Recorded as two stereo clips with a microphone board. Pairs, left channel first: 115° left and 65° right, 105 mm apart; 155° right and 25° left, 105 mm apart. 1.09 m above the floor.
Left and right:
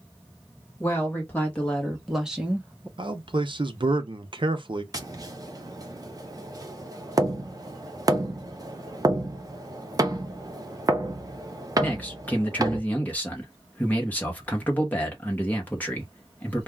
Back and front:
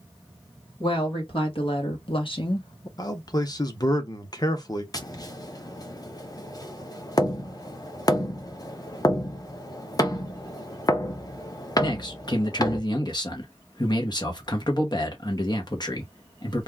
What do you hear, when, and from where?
0.8 s a woman speaking: 175° left, 1.4 m; by 2.9 s 125° right, 0.9 m
3.0 s a man speaking: 105° right, 0.7 m
4.9 s tapping: 110° right, 0.7 m
11.8 s a man speaking: straight behind, 1.0 m